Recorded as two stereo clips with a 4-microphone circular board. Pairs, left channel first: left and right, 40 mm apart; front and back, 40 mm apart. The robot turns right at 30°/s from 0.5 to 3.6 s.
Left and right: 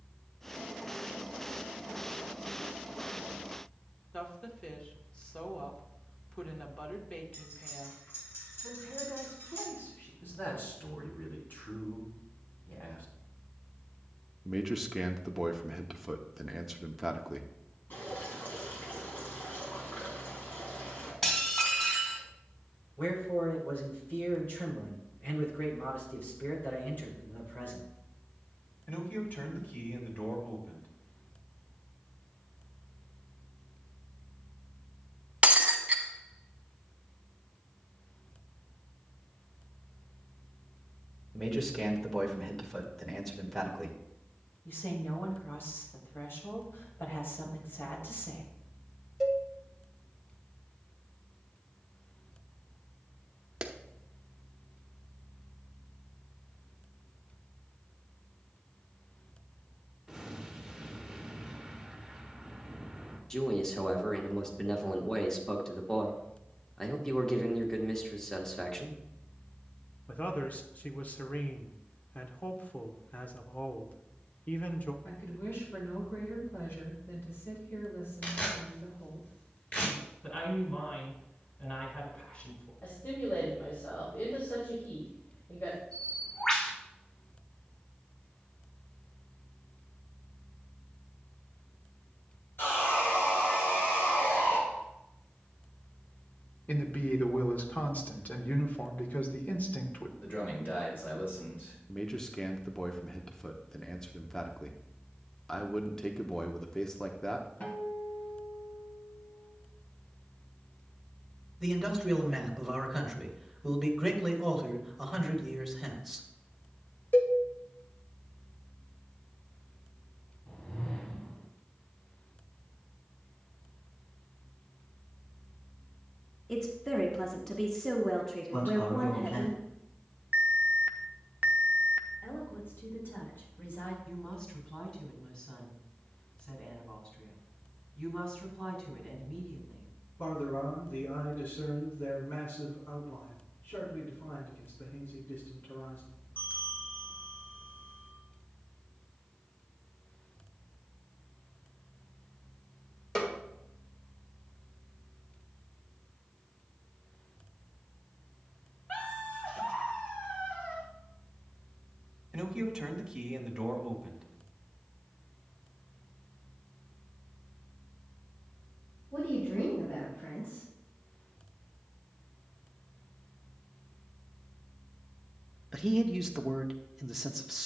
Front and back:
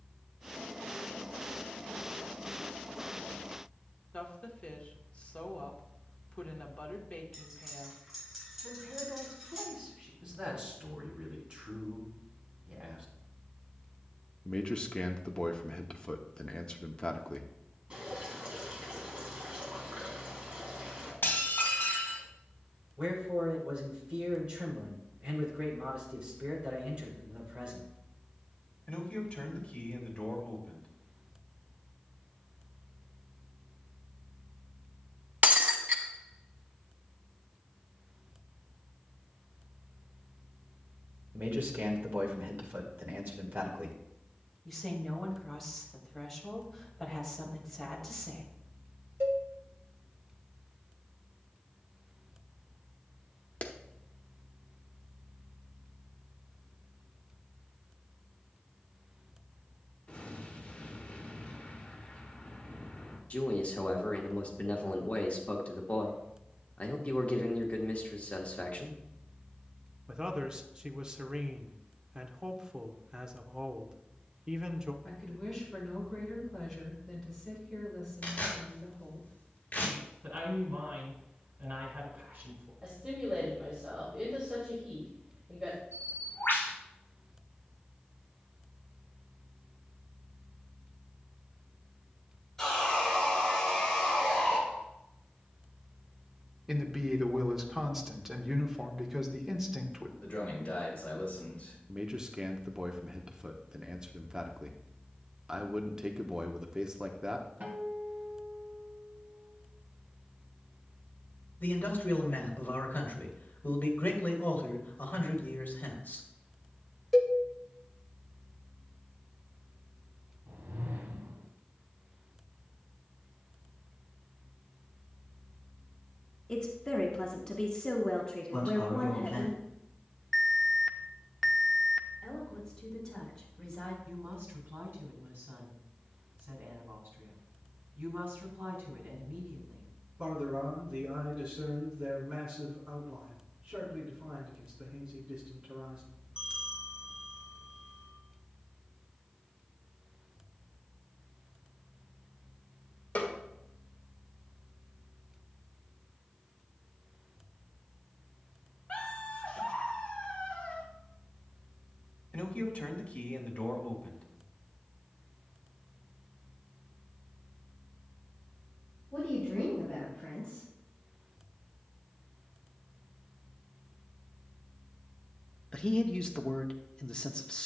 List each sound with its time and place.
4.1 s a woman speaking: 40° left, 1.2 m
7.3 s cutlery clinking: 95° left, 4 m
8.6 s a man speaking: 105° left, 3.5 m
10.2 s a man speaking: 120° left, 3 m
14.4 s a man speaking: 5° right, 0.7 m
17.9 s dripping: 120° left, 3 m
21.2 s dishes clattering: 20° left, 3 m
23.0 s a man speaking: 125° left, 3.5 m
28.9 s a man speaking: 60° left, 2.5 m
35.4 s breaking glass: 140° right, 1.0 m
41.3 s a man speaking: 175° left, 1.8 m
44.6 s a woman speaking: 90° left, 2.5 m
49.2 s a cowbell: 170° right, 1.4 m
53.6 s a clap: 30° right, 0.8 m
60.1 s an explosion: 10° right, 1.5 m
63.3 s a man speaking: 25° left, 1.2 m
70.1 s a man speaking: 120° left, 0.9 m
75.0 s a woman speaking: 90° left, 4 m
78.2 s tearing paper: 50° left, 4 m
80.2 s a woman speaking: 150° left, 4.5 m
82.8 s a woman speaking: 115° left, 2.5 m
85.9 s a bird: 25° left, 4 m
92.6 s sawing: 80° left, 4 m
96.7 s a man speaking: 105° left, 1.3 m
100.2 s a man speaking: 60° left, 5 m
101.9 s a man speaking: 140° left, 0.7 m
107.6 s a guitar: 135° left, 3 m
111.6 s a man speaking: 5° left, 1.8 m
117.1 s a cowbell: 90° left, 1.2 m
120.5 s a whoosh: 160° left, 0.8 m
126.5 s a woman speaking: 30° left, 1.0 m
128.5 s a man speaking: 60° left, 4.5 m
130.3 s an alarm: 85° right, 0.6 m
132.2 s a woman speaking: 75° left, 4 m
134.1 s a woman speaking: 155° left, 3.5 m
140.2 s a man speaking: 115° left, 4.5 m
146.4 s a bell: 115° left, 2 m
153.2 s a snare drum: 30° left, 1.7 m
158.9 s laughter: 55° left, 2.5 m
162.3 s a man speaking: 20° right, 1.4 m
169.1 s a woman speaking: 60° left, 3 m
175.7 s a man speaking: 5° right, 0.7 m